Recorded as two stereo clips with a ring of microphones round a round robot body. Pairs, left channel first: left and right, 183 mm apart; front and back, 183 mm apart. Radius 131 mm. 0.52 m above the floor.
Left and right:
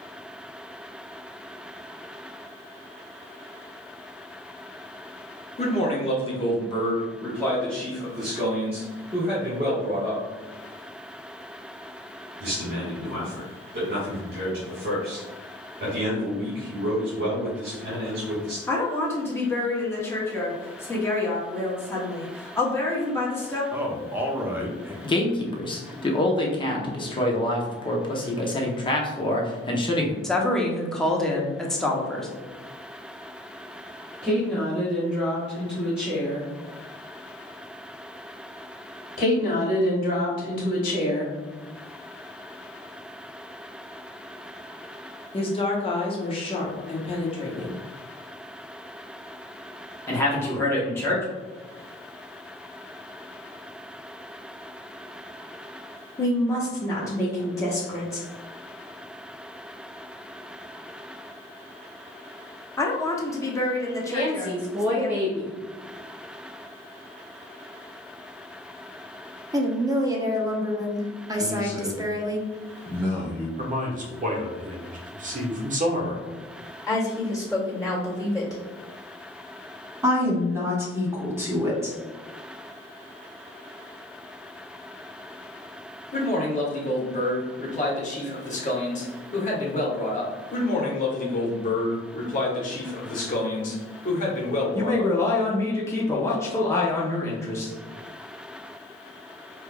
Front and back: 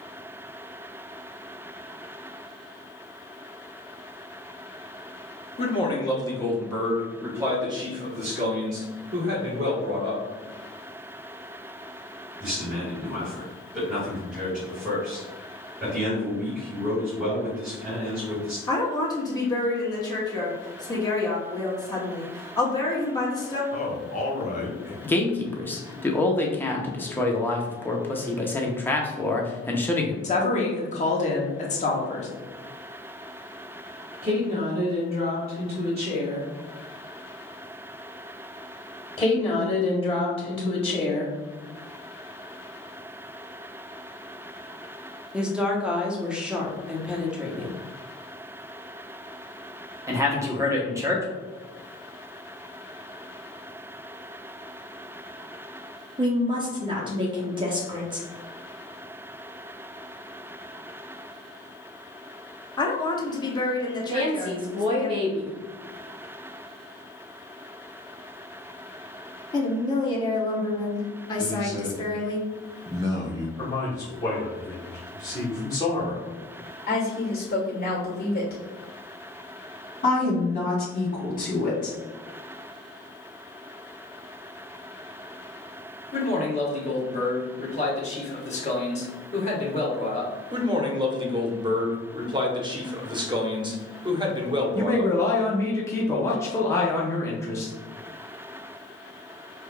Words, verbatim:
"Good morning, lovely golden bird," replied the chief of the scullions, who had been well brought up. This demanded no effort, but nothing compared to the first. At the end of a week, he rose well with his pen as with his... "I don't want him to be buried in the churchyard," Snegeryog wailed suddenly. "I'll bury him by the stone." "Oh, all right." Gatekeepers do all they can to destroy the life of poor Pussy by setting traps for her and shooting him. Savareen had called in at Stolliver's. Kate nodded and dropped into a chair. Kate nodded and dropped into a chair. His dark eyes were sharp and penetrating. "And haven't you heard it in church?" "We must not make him desperate." "I don't want him to be buried in the churchyard." "Nancy's boy baby." "And a millionaire lumberman," I sighed despairingly. "No, her mind is quite unhinged. See from sorrow." "As he has spoken now, believe it." "I am not equal to it." "Good morning, lovely golden bird," replied the chief of the scullions, who had been well brought up. "Good morning, lovely golden bird," replied the chief of the scullions, who had been well brought up. "You may rely on me to keep a watchful eye on your interest."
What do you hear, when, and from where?
5.6 s a man speaking: 50° left, 1.2 m; by 10.2 s 155° right, 1.7 m
12.4 s a man speaking: 95° right, 1.5 m
18.7 s a woman speaking: 30° left, 1.2 m
23.7 s a man speaking: 15° right, 0.8 m
25.0 s a man speaking: 65° left, 0.8 m
30.2 s a woman speaking: 5° left, 0.9 m
34.2 s a woman speaking: 170° right, 1.4 m
39.2 s a woman speaking: 60° left, 1.8 m
45.3 s a woman speaking: 100° left, 0.9 m
50.1 s a man speaking: 140° left, 0.9 m
56.2 s a woman speaking: 150° left, 0.9 m
62.8 s a woman speaking: 35° left, 0.7 m
64.1 s a woman speaking: 160° right, 0.8 m
69.5 s a woman speaking: 40° right, 0.7 m
71.4 s a man speaking: 155° left, 0.6 m
73.6 s a man speaking: 70° right, 0.9 m
76.9 s a woman speaking: 20° left, 1.7 m
80.0 s a woman speaking: 20° right, 1.4 m
86.1 s a man speaking: 45° left, 1.5 m
90.5 s a man speaking: 120° left, 1.0 m
94.8 s a man speaking: 45° left, 0.6 m